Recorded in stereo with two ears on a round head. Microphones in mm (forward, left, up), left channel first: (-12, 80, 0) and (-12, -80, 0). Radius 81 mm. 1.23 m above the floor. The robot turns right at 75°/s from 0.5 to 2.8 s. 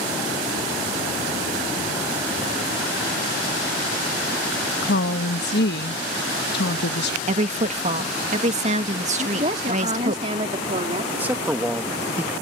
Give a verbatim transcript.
Every footfall, every sound in the street raised hope. Except for Walden.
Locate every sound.
4.8 s a woman speaking: 65° left (ahead or behind)
7.3 s a woman speaking: 40° right (ahead or behind)
9.2 s a woman speaking: 35° right (ahead or behind)
11.1 s a man speaking: 10° right (ahead or behind)